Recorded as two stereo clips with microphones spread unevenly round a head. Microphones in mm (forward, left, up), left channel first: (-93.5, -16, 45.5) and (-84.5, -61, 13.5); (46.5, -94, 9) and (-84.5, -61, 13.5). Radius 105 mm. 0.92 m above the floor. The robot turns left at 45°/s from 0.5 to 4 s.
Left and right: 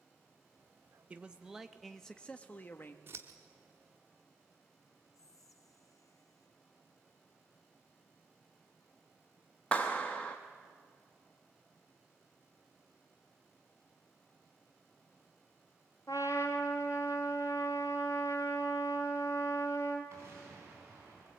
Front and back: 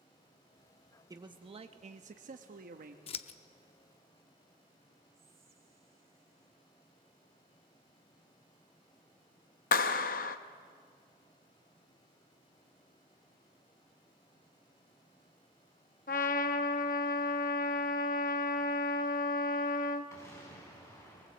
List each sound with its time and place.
1.1 s a man speaking: 130° right, 1.0 m; by 3.0 s 145° left, 1.0 m
3.1 s scissors: 20° left, 0.5 m; by 3.4 s 5° left, 0.5 m
5.1 s whispering: 95° left, 1.2 m
9.7 s a clap: 15° left, 0.6 m
16.1 s a trumpet: 35° left, 0.7 m
20.1 s an explosion: 80° right, 9 m